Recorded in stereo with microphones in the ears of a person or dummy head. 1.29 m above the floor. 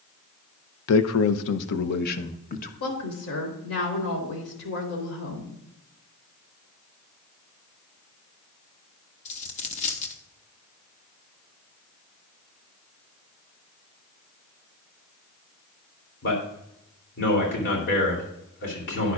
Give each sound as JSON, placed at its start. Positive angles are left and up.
{"t": 0.9, "sound": "a man speaking", "side_deg": 85, "distance_m": 0.8}
{"t": 2.8, "sound": "a woman speaking", "side_deg": 70, "distance_m": 4.0}
{"t": 9.2, "sound": "a dropped coin", "side_deg": 35, "distance_m": 1.1}
{"t": 16.2, "sound": "a man speaking", "side_deg": 55, "distance_m": 3.5}